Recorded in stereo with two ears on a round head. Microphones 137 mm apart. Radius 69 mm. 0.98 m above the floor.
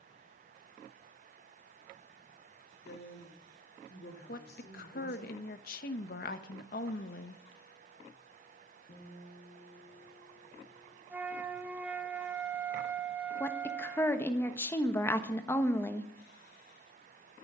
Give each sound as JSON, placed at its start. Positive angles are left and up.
{"t": 2.8, "sound": "a woman speaking", "side_deg": 70, "distance_m": 3.0}
{"t": 4.3, "sound": "a woman speaking", "side_deg": 55, "distance_m": 1.1}
{"t": 8.9, "sound": "a guitar", "side_deg": 40, "distance_m": 5.5}
{"t": 11.1, "sound": "a flute", "side_deg": -10, "distance_m": 1.0}
{"t": 13.4, "sound": "a woman speaking", "side_deg": 15, "distance_m": 1.1}